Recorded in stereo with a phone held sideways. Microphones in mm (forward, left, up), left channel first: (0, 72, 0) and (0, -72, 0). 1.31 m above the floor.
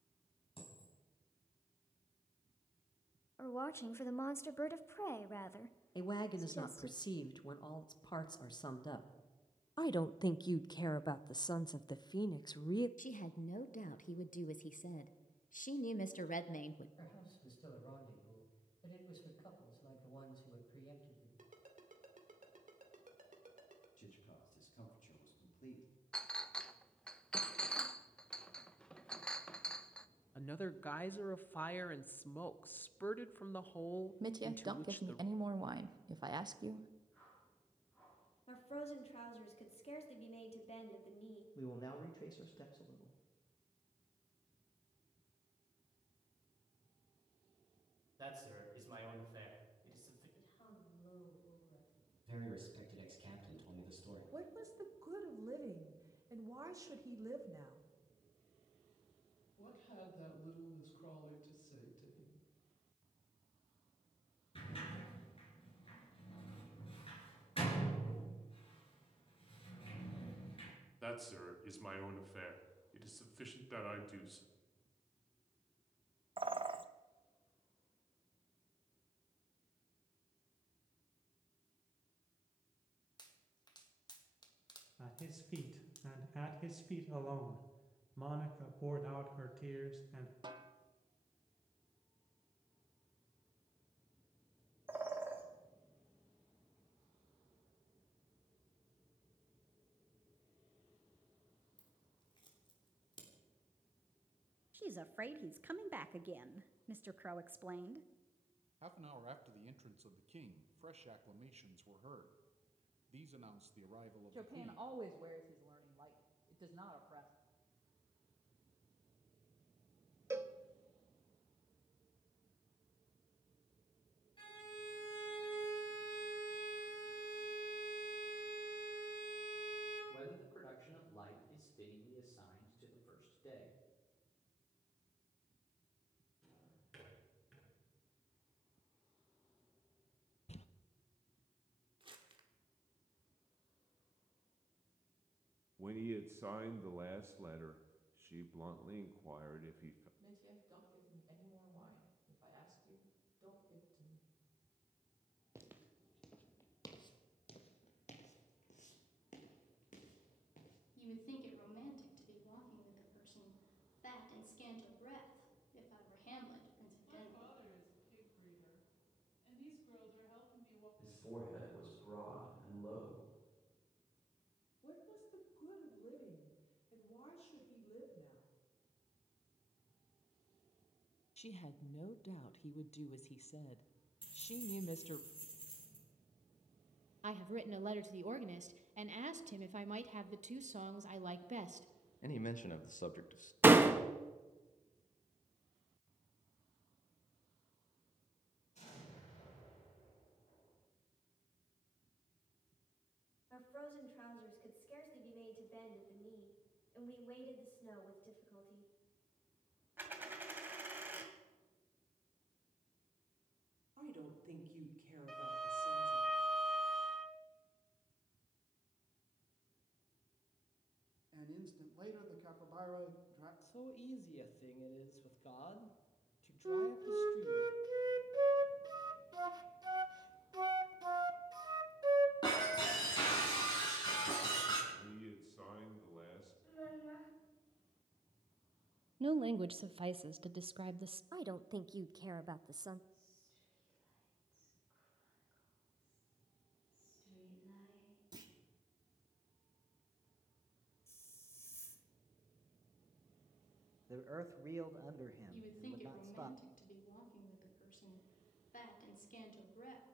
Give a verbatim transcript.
Or watching for the monster bird of prey, rather. A wagon is not perceived when all its parts are summed up. I don't think you'd care about the Sons of the Phoenix, really. She had no doubt he would do as he said. She knew Mister Redmayne would. Her house was still a rendezvous, but it was for couples like the ones who had preempted you. Chichikov's discomfiture was complete. Another geyser of fire and smoke spurted from the hole. Mitya, don't give me any more wine, if I ask you. Our frozen trousers could scarcely be made to bend at the knee. We will now retrace our steps a little. That, sir, is my own affair. It is sufficient. How low, very respected ex-captain told me the story. What was the good of living, and why should he live now? What had that little Miss Crawley to say to him? That, sir, is my own affair. It is sufficient that I do so. At his feet, and at his feet alone, Monica poured out her tears and... She's afraid he's coming back again, Mister Crow explained. Half an hour after the entrance of the king, fresh acclamations were heard. These announced the arrival of Chopin the queen. Chopin always wears his learning light. It does not oppress. Whether the production of light is fittingly assigned to the first day. When he had signed the last letter, she bluntly inquired if he felt... Mitya, don't give me any more wine. If I ask you, don't give it to me. You would think it romantic to be walking with a person fat and scant of breath, if I were Hamlet, Prince of Denmark. My father is a pig breeder, and these girls are helping me walk... His forehead was broad and low. She had no doubt he would do as he said. She knew Mister I have written a letter to the organist and asked him if I might have the two songs I like best. Any mention of the subject of... Our frozen trousers could scarcely be made to bend at the knee, and we waded the snow with difficulty. I don't think you'd care about the Sons of... An instant later, the capybara dropped. So easy a thing it is with God to dry up the street. He had signed the last. No language suffices to describe this. I don't think you'd care about the sun. The earth reeled under him. You would think it romantic to be walking with a person fat and scant of breath.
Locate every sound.
0.6 s a dropped coin: 40° left (ahead or behind), 4 m
3.4 s a woman speaking: 20° left (ahead or behind), 0.7 m
6.0 s a man speaking: 30° left (ahead or behind), 1.2 m
9.8 s a woman speaking: 30° left (ahead or behind), 0.5 m
13.0 s a woman speaking: 75° left (ahead or behind), 0.8 m
17.0 s a man speaking: 35° left (ahead or behind), 7.5 m
21.4 s a ringtone: 70° right (ahead or behind), 2.5 m
24.0 s a man speaking: 70° left (ahead or behind), 3 m
26.1 s a clink: 5° left (ahead or behind), 0.6 m
30.4 s a woman speaking: 15° left (ahead or behind), 0.7 m
34.2 s a woman speaking: 30° right (ahead or behind), 0.7 m
37.1 s a whoosh: 15° left (ahead or behind), 10 m
38.5 s a woman speaking: 50° left (ahead or behind), 2.5 m
41.5 s a man speaking: 30° left (ahead or behind), 1.4 m
48.2 s a man speaking: 30° right (ahead or behind), 6.5 m
50.4 s a woman speaking: 40° left (ahead or behind), 7 m
52.3 s a man speaking: 40° right (ahead or behind), 9 m
54.3 s a woman speaking: 25° right (ahead or behind), 1.7 m
59.6 s a woman speaking: 70° left (ahead or behind), 5.5 m
64.5 s a sliding door: 40° left (ahead or behind), 5 m
71.0 s a man speaking: centre (ahead or behind), 2.5 m
76.4 s a bird: 40° right (ahead or behind), 0.7 m
83.2 s a pop: 30° left (ahead or behind), 1.9 m
85.0 s a man speaking: 5° right (ahead or behind), 1.6 m
90.4 s a snare drum: 35° right (ahead or behind), 1.1 m
94.9 s a bird: 15° right (ahead or behind), 2 m
101.8 s scissors: 35° left (ahead or behind), 3 m
104.7 s a woman speaking: 15° right (ahead or behind), 0.6 m
108.8 s a man speaking: 50° right (ahead or behind), 1.1 m
114.3 s a woman speaking: 35° right (ahead or behind), 1.2 m
120.3 s a cowbell: 20° right (ahead or behind), 0.9 m
124.4 s a violin: 35° left (ahead or behind), 6 m
130.1 s a man speaking: 25° left (ahead or behind), 3 m
136.4 s a drawer: centre (ahead or behind), 9 m
140.5 s crumpling: 55° left (ahead or behind), 0.5 m
142.0 s crumpling: 40° right (ahead or behind), 1.8 m
145.8 s a man speaking: 20° right (ahead or behind), 0.8 m
150.2 s a woman speaking: 30° right (ahead or behind), 6 m
155.6 s footsteps: 20° right (ahead or behind), 1.5 m; by 160.8 s 75° left (ahead or behind), 4.5 m
161.0 s a woman speaking: 75° left (ahead or behind), 4 m
167.1 s a woman speaking: 55° left (ahead or behind), 7.5 m
171.0 s a man speaking: 10° left (ahead or behind), 6.5 m
174.8 s a woman speaking: 50° left (ahead or behind), 3 m
181.4 s a woman speaking: 50° left (ahead or behind), 0.8 m
184.2 s keys jangling: 40° left (ahead or behind), 6.5 m
187.2 s a woman speaking: 60° right (ahead or behind), 1.0 m
192.2 s a man speaking: 70° left (ahead or behind), 0.8 m
193.6 s a door slam: 15° right (ahead or behind), 1.0 m
198.8 s an explosion: 55° left (ahead or behind), 7 m
203.5 s a woman speaking: 15° left (ahead or behind), 7 m
210.0 s a dropped coin: 15° right (ahead or behind), 2.0 m
214.0 s a woman speaking: 90° right, 3.5 m
215.3 s a violin: centre (ahead or behind), 1.0 m
221.3 s a man speaking: 35° right (ahead or behind), 2 m
223.6 s a man speaking: 55° left (ahead or behind), 1.5 m
226.7 s a flute: 30° right (ahead or behind), 0.9 m
232.4 s breaking glass: 30° left (ahead or behind), 5.5 m
234.9 s a man speaking: centre (ahead or behind), 5 m
236.6 s a child speaking: 15° left (ahead or behind), 3.5 m
239.2 s a woman speaking: 45° right (ahead or behind), 0.6 m
241.3 s a woman speaking: 30° right (ahead or behind), 0.5 m
243.1 s whispering: 5° right (ahead or behind), 9.5 m
248.3 s a clunk: 30° right (ahead or behind), 1.5 m
251.1 s a hiss: 20° left (ahead or behind), 1.3 m
254.1 s a man speaking: 20° right (ahead or behind), 1.2 m
255.5 s a woman speaking: 85° left, 3 m